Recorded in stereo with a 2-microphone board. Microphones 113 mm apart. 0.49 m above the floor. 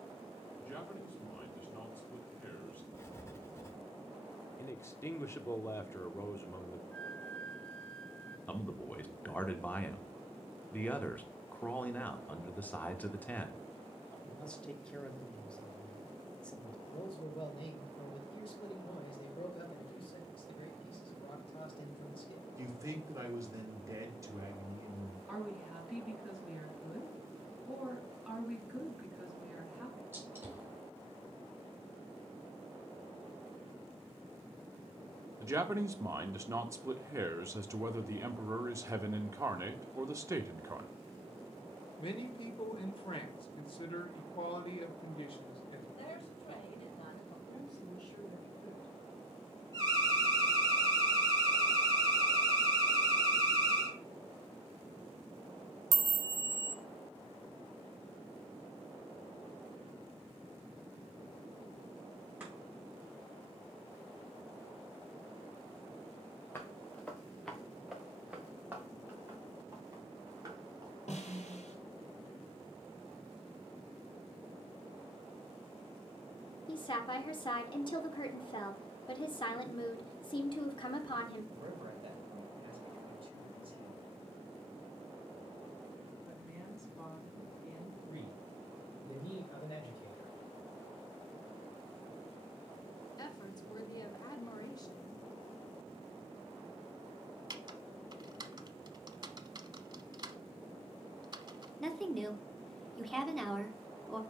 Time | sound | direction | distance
0.6 | a man speaking | 15° left (ahead or behind) | 1.2 m
2.9 | writing | 25° left (ahead or behind) | 0.6 m
4.6 | a man speaking | 25° left (ahead or behind) | 0.7 m
6.9 | a flute | 15° left (ahead or behind) | 0.9 m
8.5 | a man speaking | 15° left (ahead or behind) | 0.8 m
14.2 | a man speaking | 10° left (ahead or behind) | 0.8 m
16.9 | a man speaking | 50° left (ahead or behind) | 2.0 m
22.6 | a man speaking | 30° right (ahead or behind) | 1.6 m
25.3 | a woman speaking | 5° right (ahead or behind) | 4.5 m
30.1 | a gunshot | 20° right (ahead or behind) | 2 m
35.4 | a man speaking | 25° right (ahead or behind) | 0.7 m
42.0 | a man speaking | 50° left (ahead or behind) | 1.3 m
46.0 | a woman speaking | 60° left (ahead or behind) | 2 m
47.5 | a woman speaking | 35° right (ahead or behind) | 3.5 m
49.7 | an alarm | 35° right (ahead or behind) | 3 m
55.9 | a chime | 30° right (ahead or behind) | 0.9 m
62.4 | chopping | 15° right (ahead or behind) | 4 m
66.5 | footsteps | 20° left (ahead or behind) | 2 m
71.1 | a snare drum | 80° left | 1.8 m
76.7 | a woman speaking | 45° left (ahead or behind) | 0.9 m
81.5 | a man speaking | 50° right (ahead or behind) | 3 m
86.2 | a woman speaking | centre (ahead or behind) | 4 m
88.1 | a man speaking | 40° left (ahead or behind) | 2.5 m
93.2 | a woman speaking | 35° left (ahead or behind) | 0.8 m
97.5 | typing on a keyboard | 40° right (ahead or behind) | 0.7 m
101.8 | a woman speaking | centre (ahead or behind) | 1.0 m